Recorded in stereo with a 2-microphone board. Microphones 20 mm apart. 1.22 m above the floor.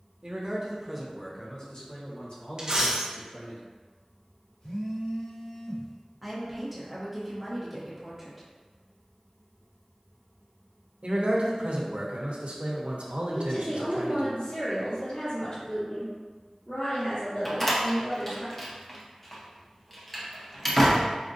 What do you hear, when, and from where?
0.2 s a man speaking: 30° right (ahead or behind), 0.7 m; by 3.6 s 65° left (ahead or behind), 1.8 m
2.6 s a dropped coin: 40° right (ahead or behind), 0.6 m
4.6 s a phone buzzing: 65° left (ahead or behind), 1.7 m
6.2 s a woman speaking: 10° right (ahead or behind), 0.7 m
11.0 s a man speaking: 80° right, 0.7 m
13.3 s a woman speaking: 75° left (ahead or behind), 1.9 m
17.4 s a door slam: 5° left (ahead or behind), 0.7 m